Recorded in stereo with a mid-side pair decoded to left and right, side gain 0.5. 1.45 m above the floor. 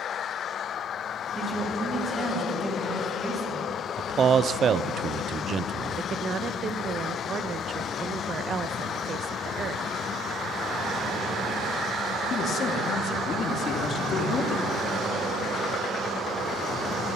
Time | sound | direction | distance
1.4 | a man speaking | 25° right | 7 m
4.0 | a man speaking | 45° right | 0.6 m
6.0 | a woman speaking | 40° right | 1.2 m
12.3 | a man speaking | 55° left | 2.5 m